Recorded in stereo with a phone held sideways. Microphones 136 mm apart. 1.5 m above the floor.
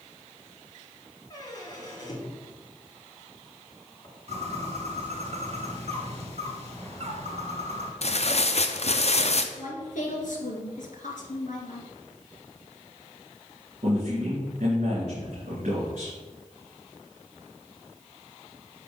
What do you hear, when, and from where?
1.3 s a squeak: 30° left (ahead or behind), 1.8 m
4.3 s a bird: 50° right (ahead or behind), 2.0 m
8.0 s tearing paper: 50° left (ahead or behind), 0.6 m
9.6 s a woman speaking: 65° left (ahead or behind), 2.5 m
13.8 s a man speaking: 60° right (ahead or behind), 3 m